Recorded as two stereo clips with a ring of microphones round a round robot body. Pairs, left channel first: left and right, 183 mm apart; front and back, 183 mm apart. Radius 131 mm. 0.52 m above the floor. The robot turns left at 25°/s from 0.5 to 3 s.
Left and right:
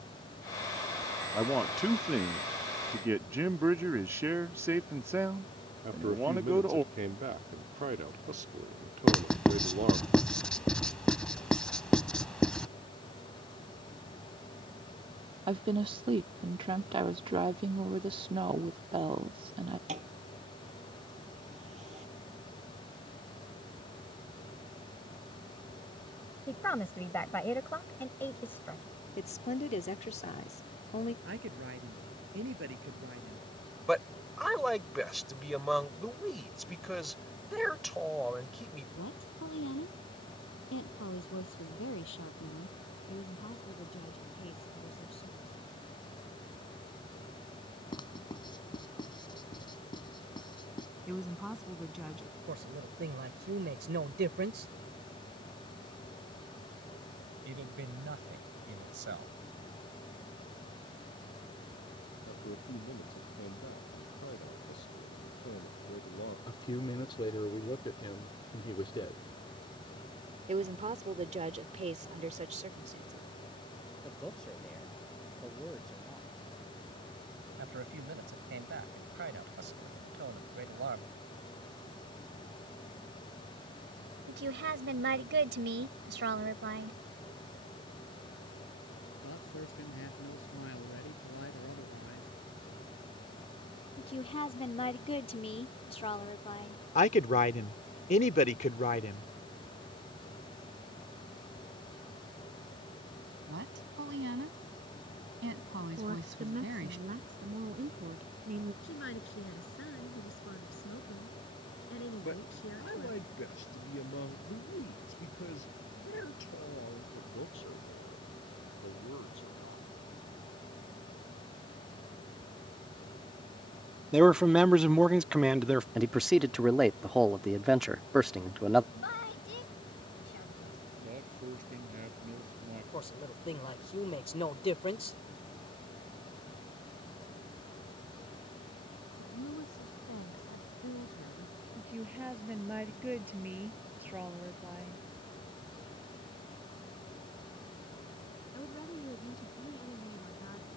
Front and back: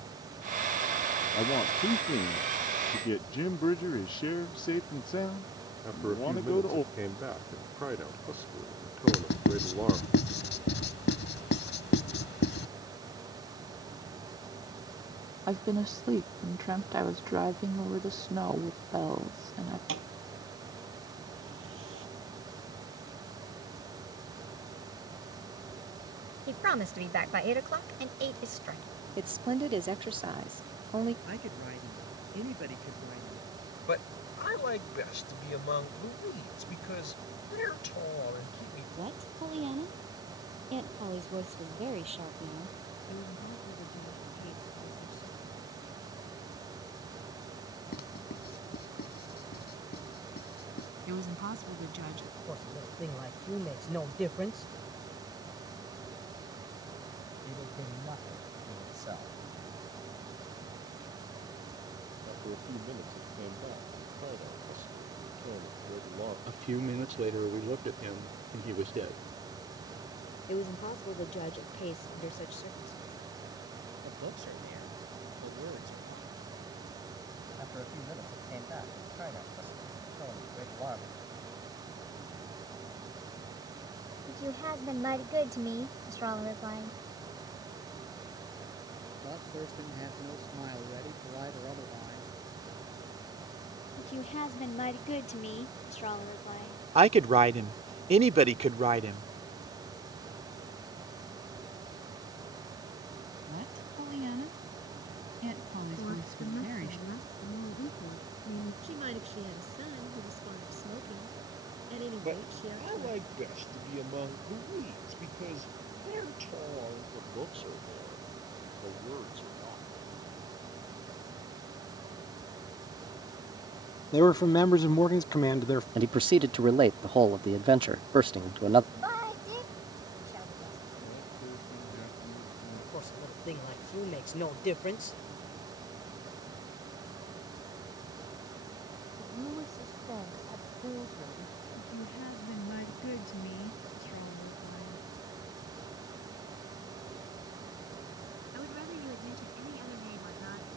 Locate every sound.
1.3 s a man speaking: 10° left; by 6.8 s 30° right
5.8 s a man speaking: 105° right
9.1 s writing: 5° left
15.5 s a woman speaking: 125° right
19.9 s a thud: 155° right
26.5 s a woman speaking: 170° left
29.2 s a woman speaking: 130° left
31.2 s a man speaking: 135° right
33.9 s a man speaking: straight ahead
39.0 s a woman speaking: 130° left
43.1 s a woman speaking: 35° left
47.9 s writing: 25° left
51.1 s a woman speaking: straight behind
52.5 s a man speaking: 90° right
57.5 s a man speaking: 105° right
62.2 s a man speaking: 140° left
66.5 s a man speaking: 150° left
70.5 s a woman speaking: 50° right
74.0 s a man speaking: 175° left
77.6 s a man speaking: 100° right
84.3 s a woman speaking: 105° right
89.2 s a man speaking: 110° left
94.0 s a woman speaking: 40° left
97.0 s a man speaking: 135° left
103.5 s a woman speaking: 125° right
106.0 s a woman speaking: 50° right
108.8 s a woman speaking: 130° left
112.2 s a man speaking: 135° left
117.1 s a man speaking: 120° left
124.1 s a man speaking: 10° right
126.0 s a man speaking: 175° right
128.9 s a woman speaking: 110° left
131.0 s a man speaking: 50° right
132.9 s a man speaking: 35° left
139.2 s a woman speaking: 110° left
141.8 s a woman speaking: 10° right
148.5 s a woman speaking: 165° left